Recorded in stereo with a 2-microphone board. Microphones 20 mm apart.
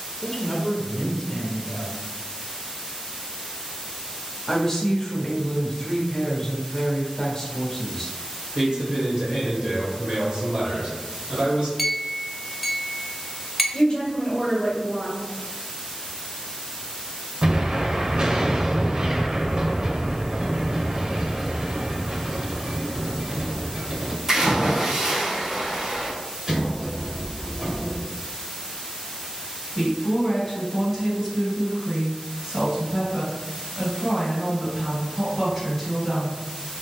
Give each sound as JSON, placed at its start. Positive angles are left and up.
{"t": 0.2, "sound": "a man speaking", "side_deg": 25, "distance_m": 0.9}
{"t": 4.5, "sound": "a woman speaking", "side_deg": 25, "distance_m": 0.9}
{"t": 8.6, "sound": "a man speaking", "side_deg": -45, "distance_m": 1.6}
{"t": 11.8, "sound": "a clink", "side_deg": 0, "distance_m": 0.8}
{"t": 13.7, "sound": "a woman speaking", "side_deg": 40, "distance_m": 1.7}
{"t": 17.4, "sound": "an explosion", "side_deg": -45, "distance_m": 0.6}
{"t": 24.3, "sound": "a splash", "side_deg": -25, "distance_m": 1.3}
{"t": 26.5, "sound": "a sliding door", "side_deg": -35, "distance_m": 1.8}
{"t": 29.8, "sound": "a woman speaking", "side_deg": 0, "distance_m": 1.8}